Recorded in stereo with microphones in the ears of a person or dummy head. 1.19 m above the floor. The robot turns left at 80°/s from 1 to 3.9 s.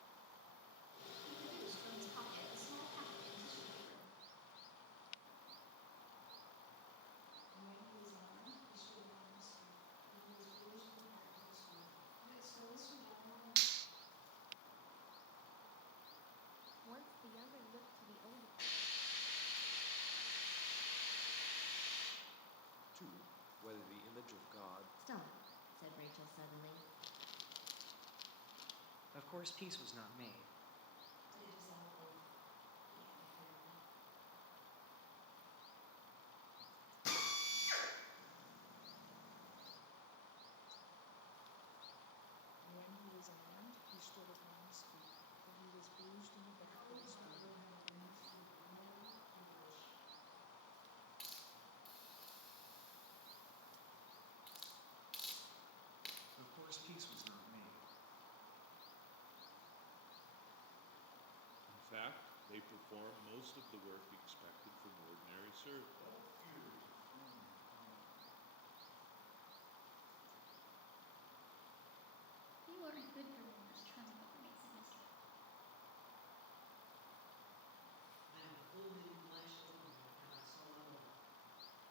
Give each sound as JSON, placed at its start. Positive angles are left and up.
{"t": 1.3, "sound": "a woman speaking", "azimuth_deg": -25, "distance_m": 3.0}
{"t": 7.5, "sound": "a woman speaking", "side_deg": 90, "distance_m": 7.0}
{"t": 13.6, "sound": "a clap", "side_deg": -55, "distance_m": 0.5}
{"t": 16.8, "sound": "a woman speaking", "side_deg": -5, "distance_m": 0.8}
{"t": 18.6, "sound": "a hiss", "side_deg": 55, "distance_m": 4.5}
{"t": 22.9, "sound": "a man speaking", "side_deg": 5, "distance_m": 0.7}
{"t": 25.0, "sound": "a woman speaking", "side_deg": 80, "distance_m": 0.9}
{"t": 27.0, "sound": "crumpling", "side_deg": 20, "distance_m": 0.7}
{"t": 29.1, "sound": "a man speaking", "side_deg": -5, "distance_m": 0.8}
{"t": 31.3, "sound": "a woman speaking", "side_deg": -25, "distance_m": 5.0}
{"t": 37.0, "sound": "a drill", "side_deg": 65, "distance_m": 4.5}
{"t": 42.6, "sound": "a woman speaking", "side_deg": 55, "distance_m": 1.0}
{"t": 46.6, "sound": "a woman speaking", "side_deg": 70, "distance_m": 5.5}
{"t": 51.2, "sound": "a hiss", "side_deg": -5, "distance_m": 1.9}
{"t": 56.4, "sound": "a man speaking", "side_deg": -80, "distance_m": 1.2}
{"t": 61.7, "sound": "a man speaking", "side_deg": -30, "distance_m": 0.6}
{"t": 66.0, "sound": "a man speaking", "side_deg": 65, "distance_m": 5.0}
{"t": 72.7, "sound": "a woman speaking", "side_deg": -10, "distance_m": 2.5}
{"t": 78.3, "sound": "a man speaking", "side_deg": -85, "distance_m": 3.0}